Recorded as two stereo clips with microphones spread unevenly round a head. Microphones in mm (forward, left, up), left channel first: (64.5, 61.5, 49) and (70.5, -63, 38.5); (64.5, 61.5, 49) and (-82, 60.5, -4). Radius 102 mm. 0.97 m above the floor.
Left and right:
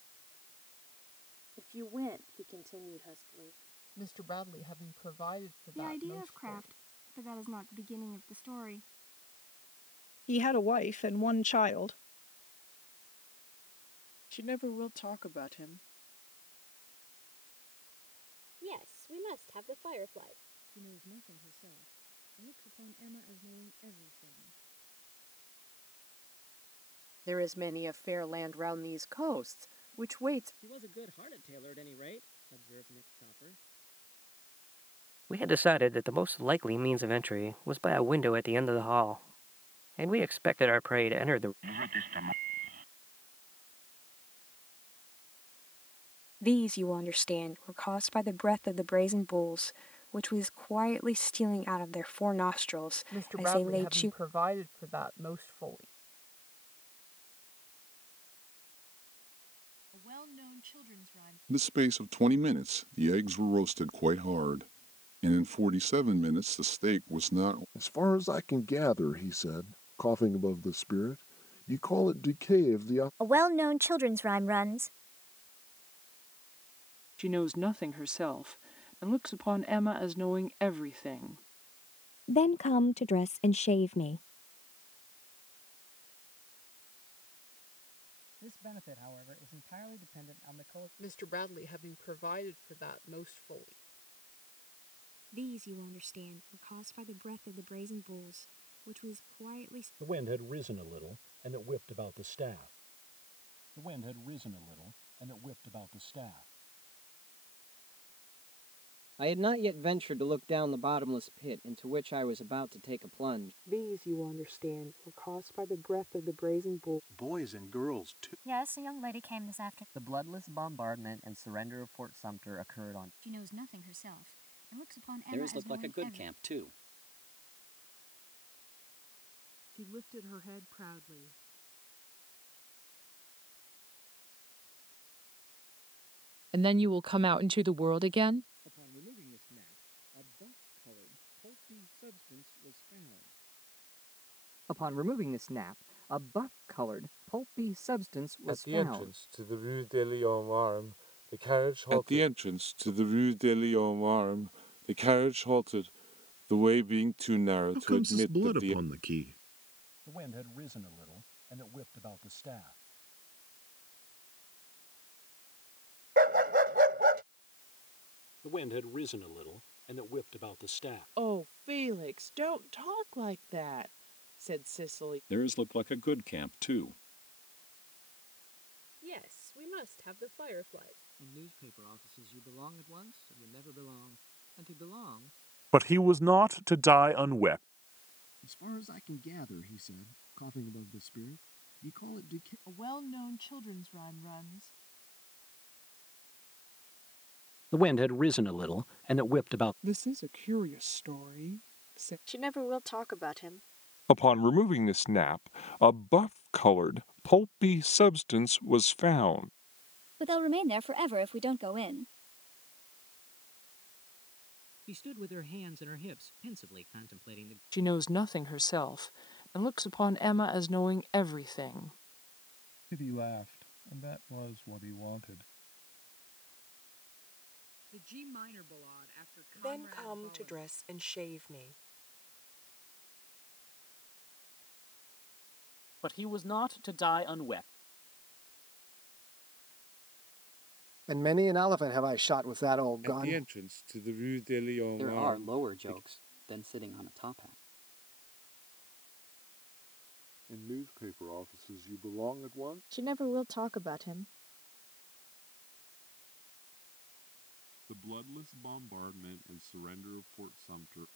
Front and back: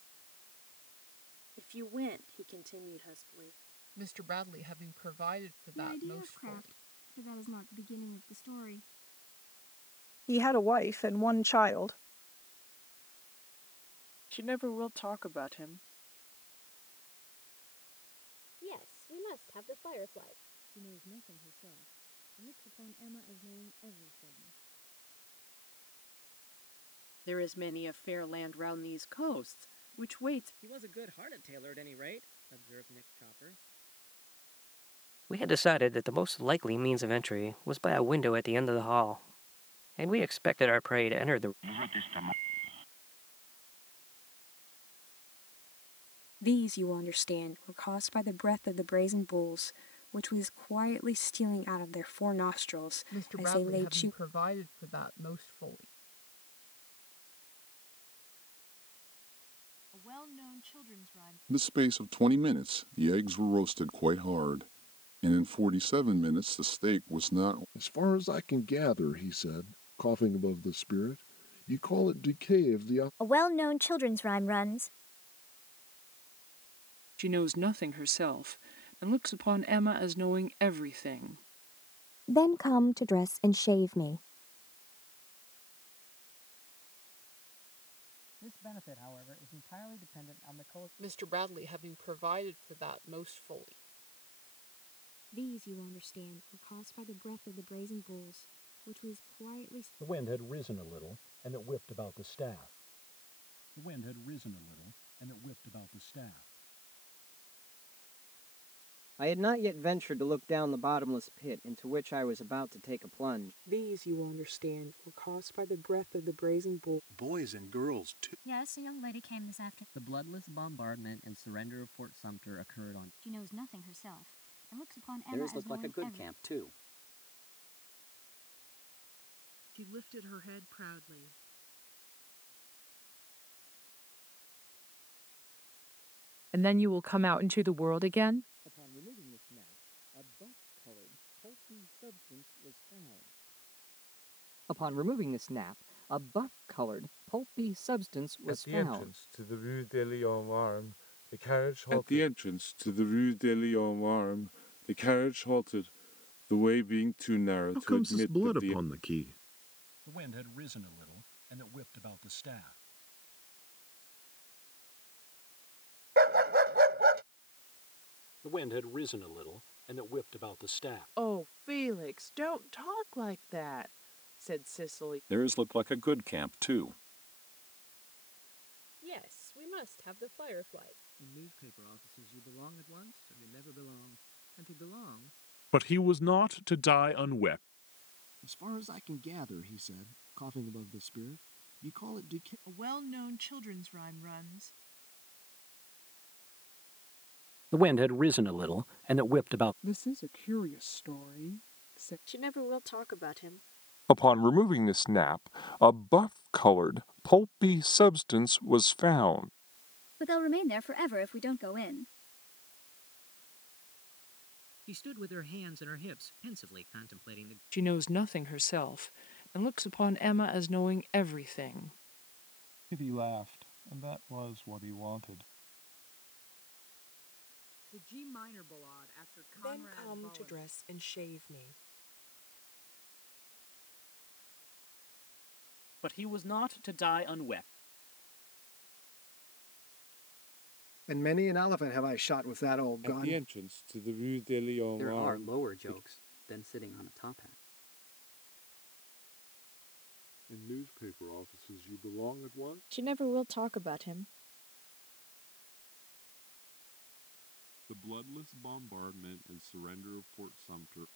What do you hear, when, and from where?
1.6 s a woman speaking: 160° right
4.0 s a woman speaking: 160° left
5.8 s a woman speaking: 10° right
10.3 s a woman speaking: 85° left
14.3 s a woman speaking: 85° left
18.6 s a woman speaking: 60° right
20.7 s a woman speaking: 75° right
27.3 s a woman speaking: 25° right
30.6 s a man speaking: 150° left
35.3 s a man speaking: 135° right
41.6 s a man speaking: 120° right
46.4 s a woman speaking: 10° left
53.1 s a woman speaking: 15° right
59.9 s a woman speaking: 90° right
61.5 s a man speaking: 125° right
67.8 s a man speaking: 25° left
73.2 s a woman speaking: 105° right
77.2 s a woman speaking: 170° right
82.3 s a woman speaking: 80° left
88.4 s a man speaking: 80° right
91.0 s a woman speaking: 135° left
95.3 s a woman speaking: 65° right
100.0 s a man speaking: 75° right
103.8 s a man speaking: 40° right
109.2 s a man speaking: 120° right
113.7 s a woman speaking: 170° right
117.1 s a man speaking: 175° right
118.5 s a woman speaking: 10° right
120.0 s a man speaking: 20° right
123.2 s a woman speaking: 90° right
125.3 s a man speaking: 80° right
129.8 s a woman speaking: 160° right
136.5 s a woman speaking: 120° right
138.7 s a man speaking: 105° right
144.7 s a man speaking: 145° right
148.5 s a man speaking: 35° right
151.9 s a man speaking: 55° right
157.8 s a man speaking: 90° right
160.1 s a man speaking: 160° right
166.2 s a dog barking: 125° right
168.4 s a man speaking: 60° left
171.2 s a woman speaking: 100° right
175.3 s a man speaking: 115° left
179.0 s a woman speaking: 125° right
181.2 s a man speaking: 40° right
185.7 s a man speaking: 25° right
188.4 s a man speaking: 130° left
192.7 s a woman speaking: 160° left
197.7 s a man speaking: straight behind
199.8 s a woman speaking: 70° right
202.3 s a woman speaking: 5° left
204.1 s a man speaking: 75° left
210.2 s a woman speaking: 45° right
214.9 s a man speaking: 145° right
217.7 s a woman speaking: 35° left
222.9 s a man speaking: 130° left
227.9 s a woman speaking: 80° right
229.6 s a woman speaking: 5° right
236.0 s a man speaking: 35° left
241.1 s a man speaking: 45° right
243.0 s a man speaking: 115° right
245.0 s a man speaking: 45° right
250.5 s a man speaking: 30° right
252.9 s a woman speaking: 145° right
257.9 s a man speaking: 125° right